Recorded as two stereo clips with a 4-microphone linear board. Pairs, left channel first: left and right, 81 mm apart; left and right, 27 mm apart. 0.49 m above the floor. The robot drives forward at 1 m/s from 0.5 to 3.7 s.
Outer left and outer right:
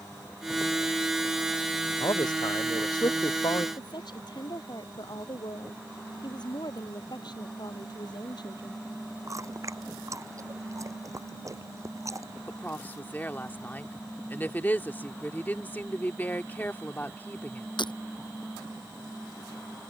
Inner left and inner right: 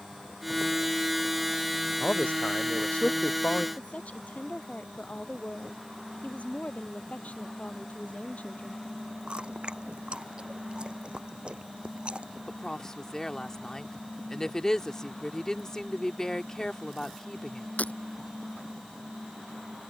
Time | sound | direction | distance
2.0 | a man speaking | 65° left (ahead or behind) | ?
3.8 | a woman speaking | 65° left (ahead or behind) | ?
9.3 | chewing | 45° right (ahead or behind) | ?
12.5 | a woman speaking | 25° left (ahead or behind) | ?
17.8 | breaking glass | 80° left | ?